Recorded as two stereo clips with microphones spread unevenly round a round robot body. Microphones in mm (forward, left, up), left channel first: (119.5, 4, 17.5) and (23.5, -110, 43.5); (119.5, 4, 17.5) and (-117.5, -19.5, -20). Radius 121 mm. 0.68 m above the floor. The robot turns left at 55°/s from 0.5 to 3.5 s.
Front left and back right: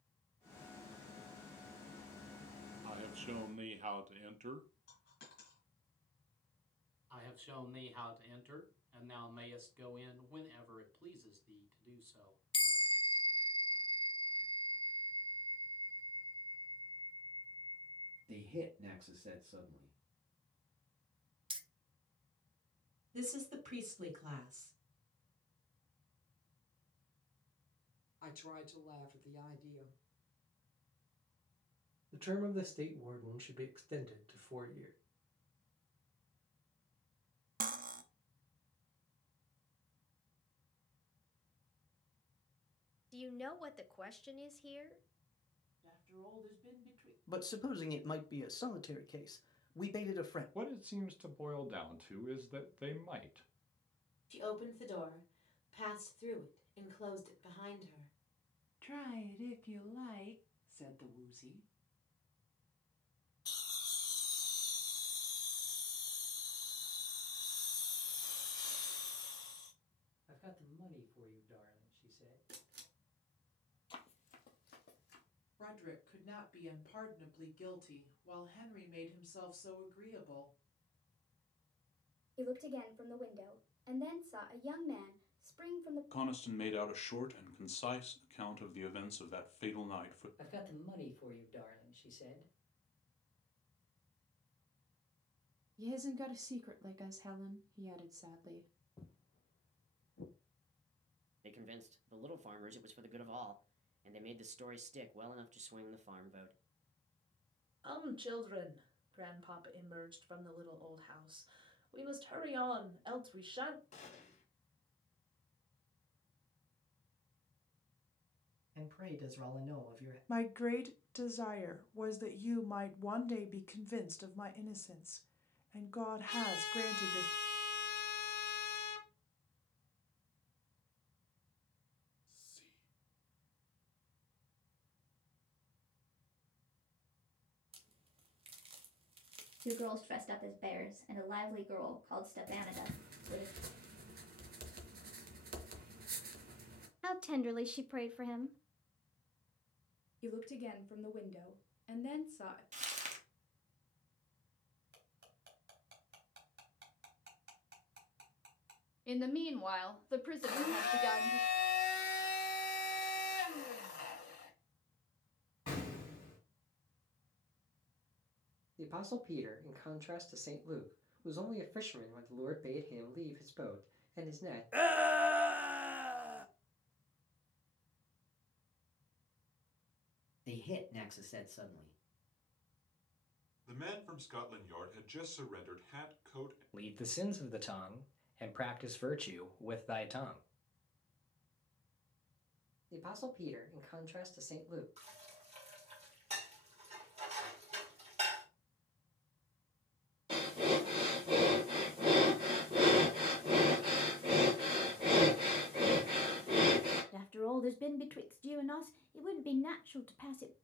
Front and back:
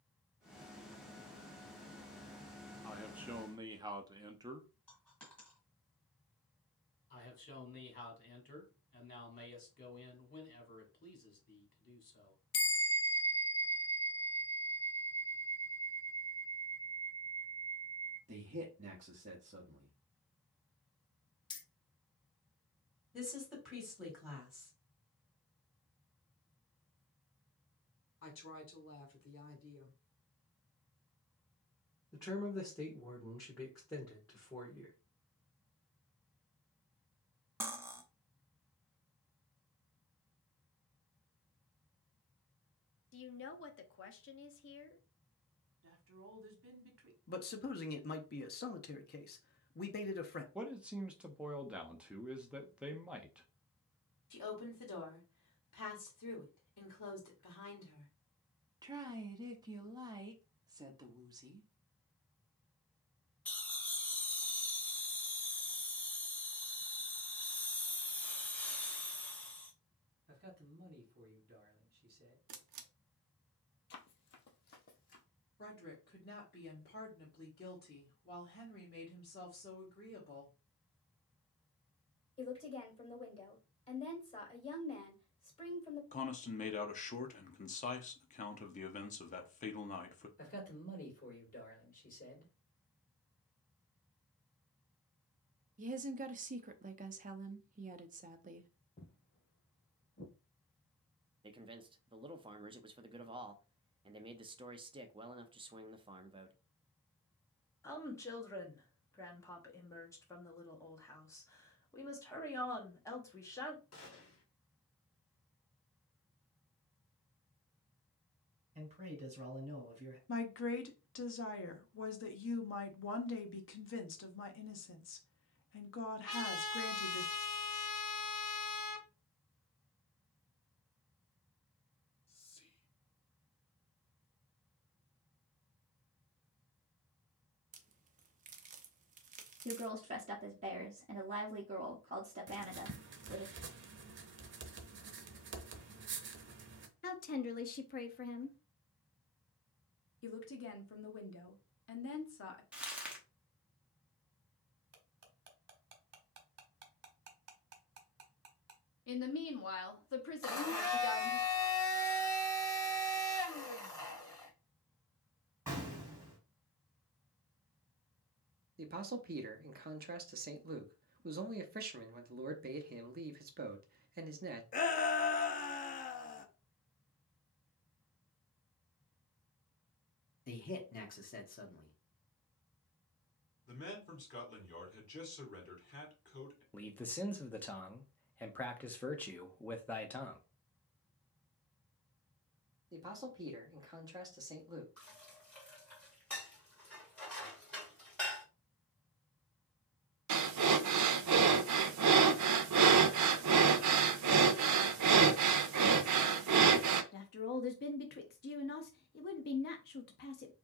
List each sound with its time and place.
2.8 s a man speaking: 90° right, 0.6 m; by 4.7 s 125° right, 0.6 m
4.9 s a dropped coin: 90° left, 1.5 m
7.1 s a man speaking: 55° right, 2 m
12.5 s a bell: 20° left, 0.8 m
18.3 s a man speaking: 155° right, 0.9 m
21.5 s keys jangling: 70° right, 0.6 m
23.1 s a woman speaking: 90° right, 2 m
28.2 s a woman speaking: 50° left, 2.5 m
32.1 s a man speaking: 75° right, 1.5 m
37.6 s cutlery clinking: 100° right, 0.6 m
43.1 s a woman speaking: 30° right, 0.8 m
45.8 s a woman speaking: 165° left, 1.2 m
47.3 s a man speaking: 40° left, 0.7 m
50.5 s a man speaking: 135° left, 0.6 m
54.3 s a woman speaking: 30° left, 1.7 m
58.8 s a woman speaking: 120° left, 0.8 m
63.5 s laughter: 95° left, 0.8 m
70.3 s a man speaking: 135° left, 1.7 m
72.5 s a camera shutter: 170° right, 0.7 m
73.9 s running footsteps: 10° right, 1.0 m; by 75.2 s 60° left, 1.8 m
75.6 s a woman speaking: 60° left, 1.7 m
82.4 s a woman speaking: 65° right, 2.5 m
86.1 s a man speaking: 70° left, 0.7 m
90.4 s a man speaking: 65° left, 2.5 m
95.8 s a woman speaking: 160° left, 0.6 m
99.0 s footsteps: 20° right, 0.9 m; by 100.3 s 60° left, 1.5 m
101.4 s a man speaking: 140° right, 0.6 m
107.8 s a woman speaking: 80° right, 1.2 m
113.9 s a gunshot: 40° left, 2 m
118.8 s a man speaking: 115° right, 2.5 m
120.3 s a woman speaking: 5° right, 0.9 m
126.3 s a trumpet: 80° left, 1.1 m
132.3 s whispering: 75° left, 0.8 m
137.7 s a crack: 175° right, 0.6 m
139.7 s a woman speaking: 135° right, 1.1 m
142.5 s writing: 130° right, 0.7 m
147.0 s a woman speaking: 40° right, 0.7 m
150.2 s a woman speaking: 45° left, 1.0 m
152.7 s crumpling: 100° right, 1.0 m
154.9 s cutlery clinking: 160° right, 1.2 m
159.1 s a woman speaking: 25° right, 1.1 m
160.4 s a blender: 80° left, 1.1 m
165.7 s an explosion: 110° left, 2.5 m
168.8 s a man speaking: 150° left, 0.7 m
174.7 s a shout: 45° right, 0.7 m
180.5 s a man speaking: 65° left, 1.1 m
183.7 s a man speaking: 55° right, 2.5 m
186.7 s a man speaking: 100° left, 0.6 m
192.9 s a man speaking: 160° left, 1.2 m
195.0 s dishes clattering: 80° right, 1.8 m
200.3 s breathing: 160° left, 0.5 m
207.1 s a woman speaking: 5° left, 0.6 m